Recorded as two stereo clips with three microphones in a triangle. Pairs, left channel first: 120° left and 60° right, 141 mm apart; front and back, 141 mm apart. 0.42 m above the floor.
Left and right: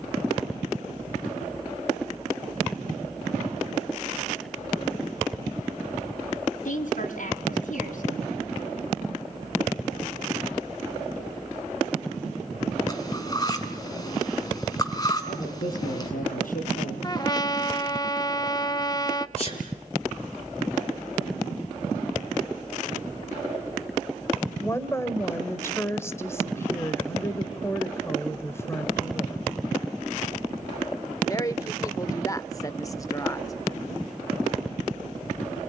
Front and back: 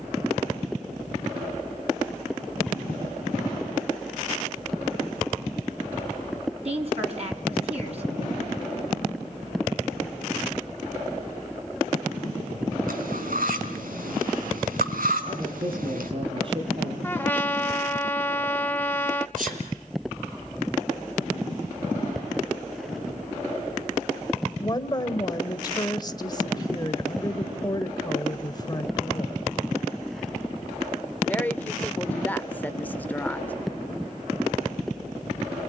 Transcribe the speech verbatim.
Dean's first act was Tears. One by one, the tourists disappeared under the portico of the front door. Very few people do that, said Missus Durant.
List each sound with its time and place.
6.7 s a woman speaking: 135° left, 4.5 m
12.9 s cutlery clinking: straight behind, 2.5 m
15.2 s a man speaking: 130° left, 9 m
17.0 s a trumpet: 70° left, 0.8 m
19.4 s a sneeze: 165° left, 7 m
24.6 s a woman speaking: 55° left, 1.7 m
31.3 s a woman speaking: 70° left, 0.9 m